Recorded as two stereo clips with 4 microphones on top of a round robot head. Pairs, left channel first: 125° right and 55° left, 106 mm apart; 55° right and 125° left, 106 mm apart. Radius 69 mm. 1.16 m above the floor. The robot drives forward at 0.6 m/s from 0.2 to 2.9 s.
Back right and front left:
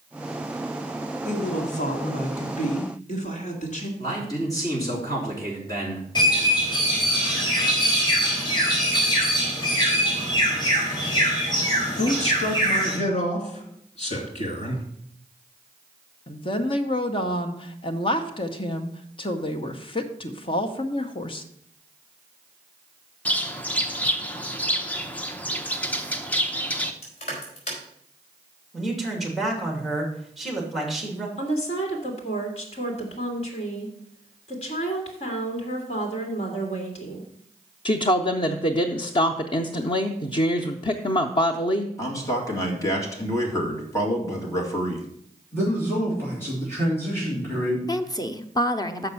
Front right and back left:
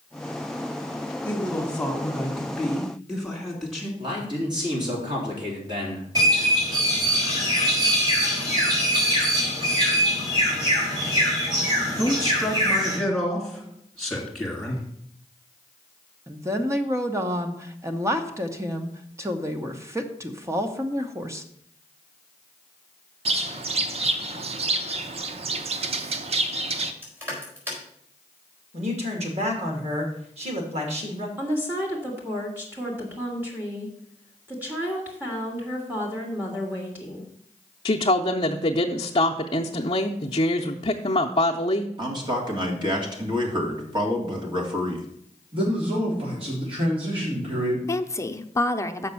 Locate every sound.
1.2 s a woman speaking: 125° right, 2.0 m; by 3.9 s 145° right, 2.5 m
4.0 s a man speaking: 175° left, 4 m
6.2 s a bird: straight behind, 4.5 m
12.0 s a man speaking: 145° right, 2.5 m
16.3 s a woman speaking: 170° right, 1.0 m
23.2 s a bird: 155° left, 0.7 m
27.0 s crushing: 165° right, 4.5 m
28.7 s a man speaking: 140° left, 2.5 m
31.4 s a woman speaking: 160° right, 2 m
37.9 s a woman speaking: 95° right, 0.6 m
42.0 s a man speaking: 170° left, 2 m
45.5 s a man speaking: 165° left, 3 m
47.9 s a woman speaking: 100° right, 0.7 m